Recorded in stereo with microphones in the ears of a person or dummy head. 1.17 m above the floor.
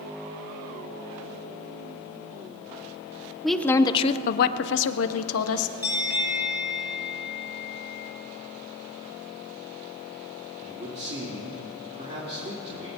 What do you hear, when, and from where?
3.4 s a woman speaking: centre (ahead or behind), 0.7 m; by 5.7 s 70° left (ahead or behind), 1.1 m
5.8 s a bell: 10° right (ahead or behind), 2.5 m
10.6 s a man speaking: 35° right (ahead or behind), 3 m